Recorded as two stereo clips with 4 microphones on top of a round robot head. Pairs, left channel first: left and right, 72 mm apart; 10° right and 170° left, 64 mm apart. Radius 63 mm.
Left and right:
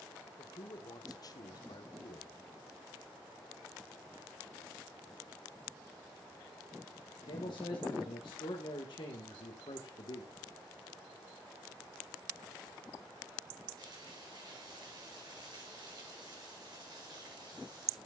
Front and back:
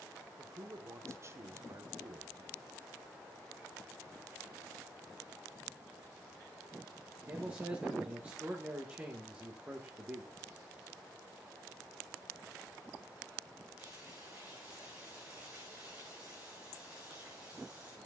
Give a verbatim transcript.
But who would want to choose my reward? Campbell says there was an extraordinary change as he approached the beach.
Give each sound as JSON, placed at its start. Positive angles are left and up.
{"t": 0.4, "sound": "a man speaking", "azimuth_deg": 125, "distance_m": 1.3}
{"t": 7.3, "sound": "a man speaking", "azimuth_deg": 110, "distance_m": 1.6}
{"t": 13.8, "sound": "frying", "azimuth_deg": -115, "distance_m": 7.0}